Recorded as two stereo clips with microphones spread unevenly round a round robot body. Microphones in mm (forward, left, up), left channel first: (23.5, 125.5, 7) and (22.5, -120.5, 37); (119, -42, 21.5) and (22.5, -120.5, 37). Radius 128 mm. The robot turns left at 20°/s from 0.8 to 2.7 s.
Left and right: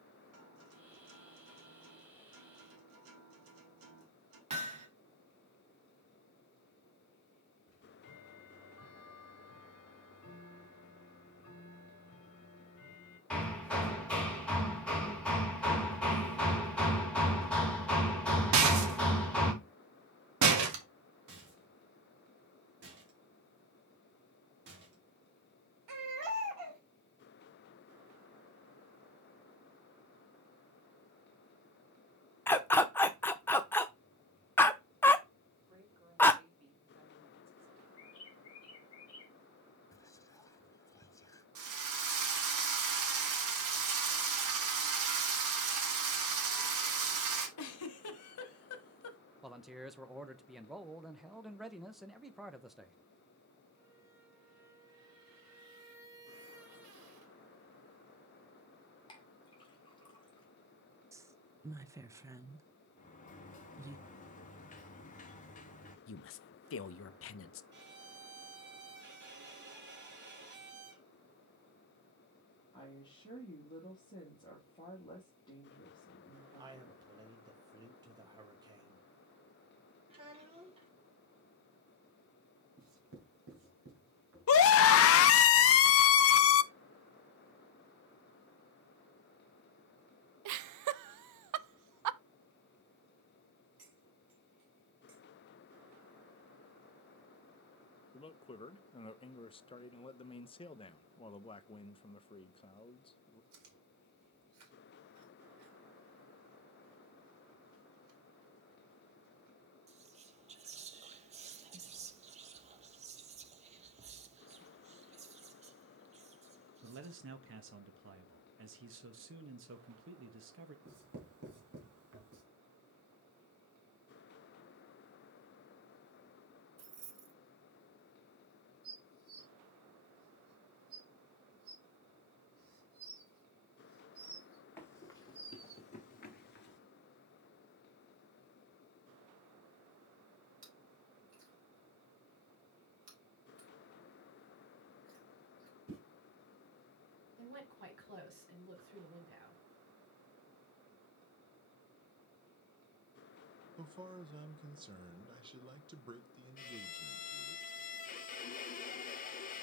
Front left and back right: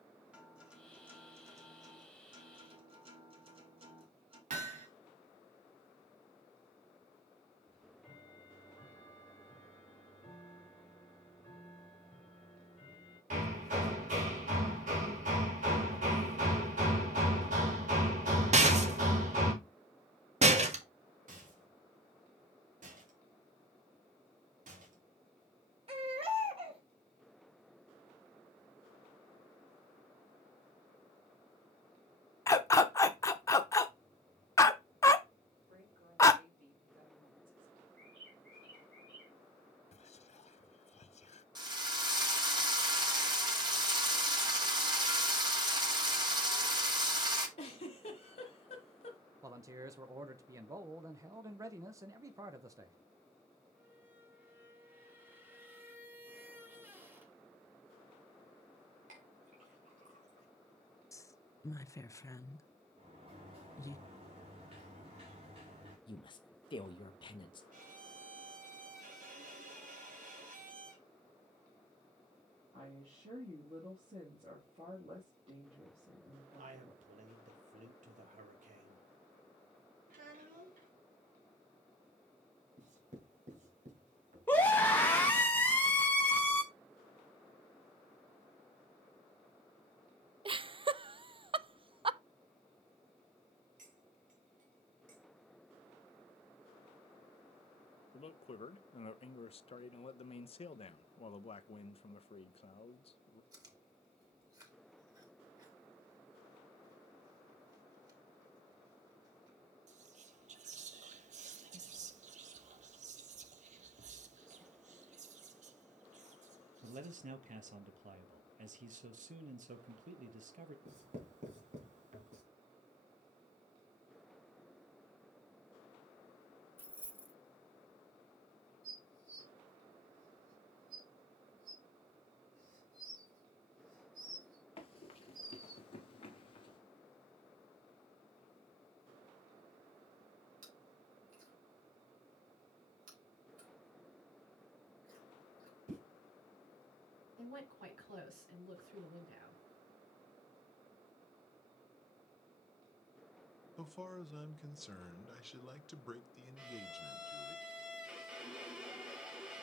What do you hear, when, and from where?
0.3 s a guitar: 60° right, 3 m; by 4.4 s 95° right, 3 m
4.5 s hammering: 150° right, 1.6 m
7.7 s ticking: 125° left, 1.6 m
13.3 s hammering: 175° left, 1.6 m
18.5 s a rattle: 115° right, 1.7 m
21.3 s a rattle: 140° right, 2.5 m
25.9 s a baby crying: 100° right, 3 m
32.5 s a dog barking: straight ahead, 0.5 m
35.6 s a woman speaking: 160° right, 3.5 m
38.0 s a bird: 125° left, 1.7 m
39.9 s whispering: 15° left, 0.5 m
41.5 s a drill: 85° right, 2 m
47.6 s a giggle: 85° left, 1.0 m
49.4 s a man speaking: 170° left, 0.6 m
53.7 s a squeak: 65° right, 1.8 m
59.1 s a clink: 165° left, 1.8 m
61.1 s a woman speaking: 10° right, 0.7 m
63.0 s a sliding door: 150° left, 1.1 m
66.1 s a woman speaking: 85° left, 0.5 m
67.7 s a violin: 140° right, 3 m
72.7 s a woman speaking: 160° left, 2.0 m
76.6 s a man speaking: 165° right, 0.9 m
80.1 s a child speaking: 160° right, 2.5 m
82.8 s writing: 130° right, 2.5 m
84.5 s a scream: 115° left, 0.6 m
90.5 s laughter: 90° right, 0.5 m
93.8 s cutlery clinking: 135° right, 2 m
98.1 s a man speaking: 30° left, 0.5 m
103.5 s chewing: 80° right, 3 m
109.9 s whispering: 155° right, 0.7 m
116.8 s a man speaking: 135° right, 0.9 m
120.8 s writing: 125° right, 2.5 m
126.8 s keys jangling: 65° right, 1.6 m
128.8 s dishes clattering: 145° right, 3 m
134.8 s running footsteps: 5° left, 1.5 m; by 136.8 s 85° left, 1.0 m
140.6 s chewing: 150° right, 3.5 m
145.9 s a zipper: 130° right, 3.5 m
147.4 s a woman speaking: 140° right, 4 m
153.8 s a man speaking: 35° right, 0.7 m
156.6 s a violin: 130° left, 0.5 m